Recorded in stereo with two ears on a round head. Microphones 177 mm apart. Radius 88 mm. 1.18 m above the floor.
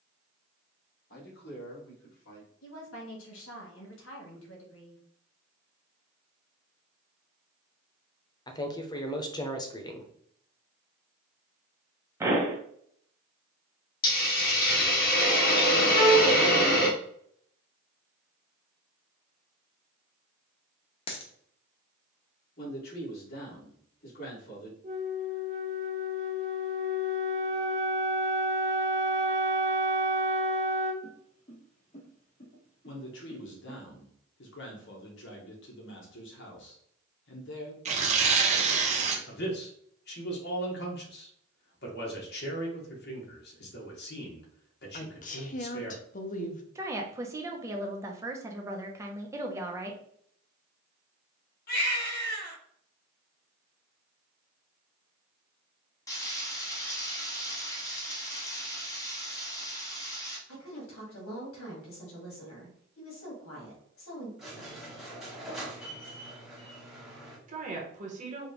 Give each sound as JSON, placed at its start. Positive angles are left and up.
{"t": 1.1, "sound": "a man speaking", "side_deg": 50, "distance_m": 1.4}
{"t": 2.6, "sound": "a woman speaking", "side_deg": 75, "distance_m": 1.5}
{"t": 8.5, "sound": "a man speaking", "side_deg": 20, "distance_m": 0.7}
{"t": 12.2, "sound": "a pop", "side_deg": -15, "distance_m": 1.3}
{"t": 14.0, "sound": "a hiss", "side_deg": 50, "distance_m": 1.2}
{"t": 15.9, "sound": "a violin", "side_deg": 35, "distance_m": 1.5}
{"t": 21.1, "sound": "a dropped coin", "side_deg": 30, "distance_m": 0.8}
{"t": 22.6, "sound": "a man speaking", "side_deg": 50, "distance_m": 2.5}
{"t": 24.8, "sound": "a flute", "side_deg": -35, "distance_m": 0.8}
{"t": 31.0, "sound": "footsteps", "side_deg": 25, "distance_m": 1.7}
{"t": 32.9, "sound": "a man speaking", "side_deg": 65, "distance_m": 1.2}
{"t": 37.9, "sound": "tearing paper", "side_deg": -35, "distance_m": 0.8}
{"t": 39.3, "sound": "a man speaking", "side_deg": 55, "distance_m": 1.5}
{"t": 44.9, "sound": "a woman speaking", "side_deg": 40, "distance_m": 0.7}
{"t": 46.8, "sound": "a woman speaking", "side_deg": -15, "distance_m": 0.8}
{"t": 51.7, "sound": "a baby crying", "side_deg": 50, "distance_m": 2.0}
{"t": 56.1, "sound": "frying", "side_deg": 15, "distance_m": 1.1}
{"t": 60.5, "sound": "a woman speaking", "side_deg": 80, "distance_m": 2.0}
{"t": 64.4, "sound": "a squeak", "side_deg": 0, "distance_m": 1.3}
{"t": 67.5, "sound": "a woman speaking", "side_deg": -40, "distance_m": 1.2}